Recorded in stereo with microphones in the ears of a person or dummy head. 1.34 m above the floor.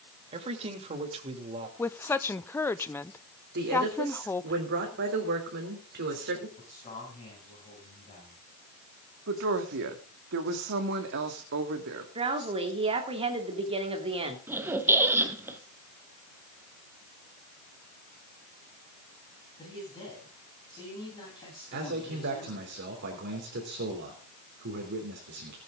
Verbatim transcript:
everything for which we love. With such encouragement, the Catherine edifice, hoped, when brought by the workmen to a certain... With strong hands were holding him down. But Dorothea, there was someone else over there. Drowsily, he apprehended the beginning of the end. But he is dead, so you need not cast... As I came back to myself, I glanced at Sola, who had witnessed this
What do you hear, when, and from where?
0.3 s a man speaking: 30° right (ahead or behind), 3 m
1.8 s a woman speaking: 5° left (ahead or behind), 0.5 m
3.5 s a woman speaking: 65° right (ahead or behind), 3.5 m
6.6 s a man speaking: 25° left (ahead or behind), 7 m
9.3 s a woman speaking: 70° right (ahead or behind), 2 m
12.2 s a woman speaking: 35° right (ahead or behind), 2.5 m
14.5 s a squeak: 15° right (ahead or behind), 1.0 m
19.6 s a man speaking: 20° left (ahead or behind), 9 m
21.7 s a man speaking: 65° right (ahead or behind), 3.5 m